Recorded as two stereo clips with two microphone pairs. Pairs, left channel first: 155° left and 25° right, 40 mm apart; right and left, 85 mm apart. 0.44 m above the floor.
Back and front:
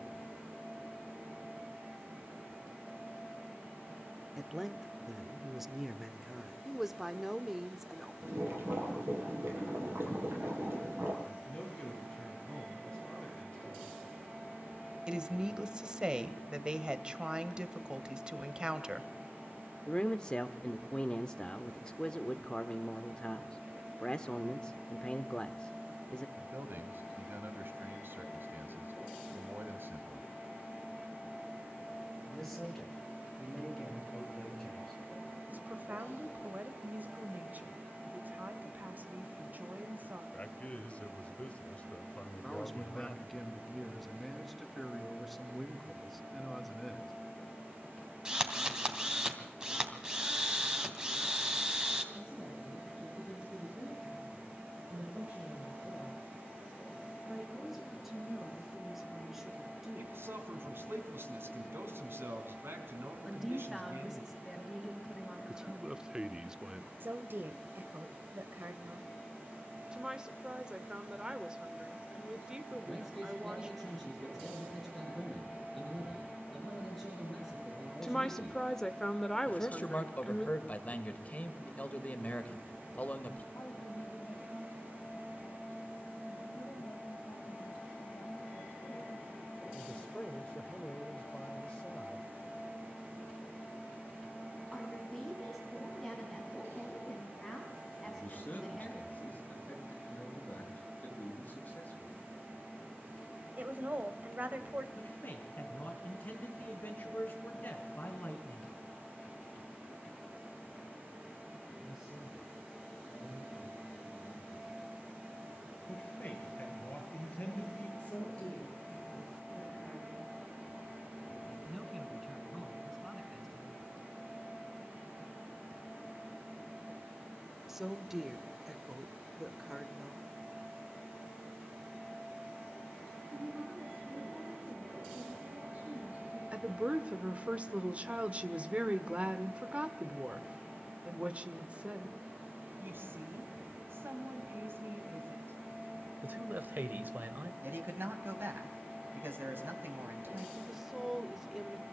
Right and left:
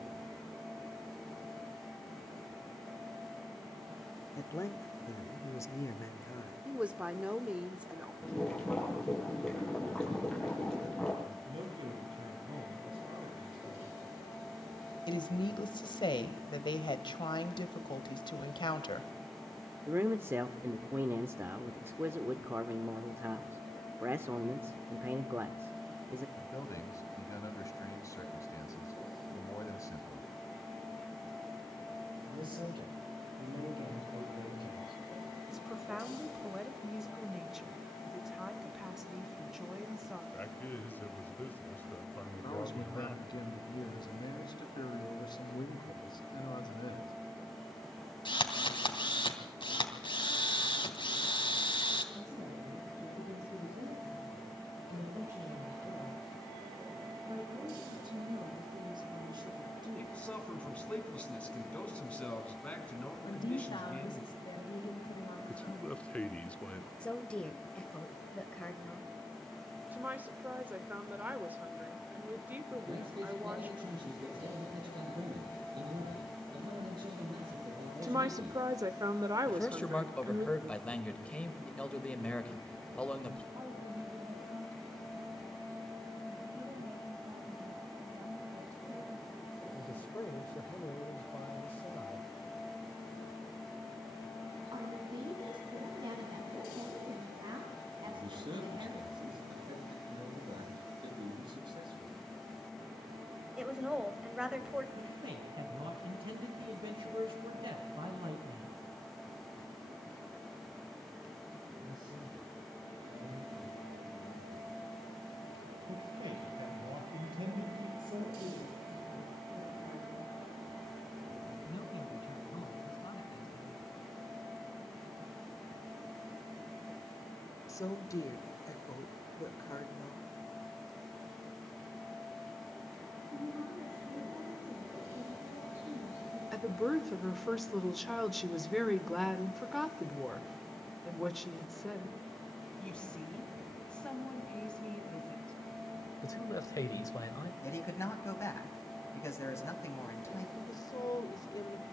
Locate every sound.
4.4 s a man speaking: 105° right, 1.1 m
6.7 s a woman speaking: 40° left, 1.1 m
8.2 s boiling: 5° right, 8.5 m
11.2 s a man speaking: 85° left, 8 m
15.1 s a woman speaking: 95° right, 1.7 m
19.9 s a man speaking: 115° left, 1.1 m
26.4 s a man speaking: 45° right, 2.5 m
32.3 s a man speaking: 70° left, 8 m
35.5 s a woman speaking: 5° left, 2.5 m
40.3 s a man speaking: 155° right, 1.9 m
42.4 s a man speaking: 120° right, 3.5 m
48.2 s a drill: 95° right, 3 m
52.1 s a woman speaking: 35° left, 7 m
57.2 s a woman speaking: 60° left, 5.5 m
60.0 s a man speaking: 15° right, 5.5 m
63.2 s a woman speaking: 115° right, 4 m
65.5 s a man speaking: 50° right, 0.8 m
67.0 s a woman speaking: 15° right, 1.5 m
69.9 s a woman speaking: 30° left, 1.5 m
72.9 s a man speaking: 65° left, 6 m
78.0 s a woman speaking: 80° left, 1.1 m
79.5 s a man speaking: 165° right, 2.5 m
83.5 s a woman speaking: 135° left, 3 m
89.7 s a man speaking: 140° right, 1.9 m
94.7 s a woman speaking: 65° left, 4.5 m
98.0 s a man speaking: 105° left, 7 m
103.6 s a woman speaking: 10° left, 2 m
105.0 s a man speaking: 105° left, 4.5 m
111.8 s a man speaking: 55° left, 4.5 m
115.9 s a man speaking: 95° left, 8 m
118.0 s a woman speaking: 95° left, 9.5 m
121.5 s a man speaking: 125° right, 4 m
127.7 s a woman speaking: 105° right, 1.7 m
133.3 s a woman speaking: 25° left, 6.5 m
136.5 s a woman speaking: straight ahead, 1.4 m
142.8 s a woman speaking: 15° right, 3.5 m
146.2 s a man speaking: 50° right, 1.8 m
147.6 s a man speaking: 35° right, 3 m
150.6 s a woman speaking: 105° right, 1.4 m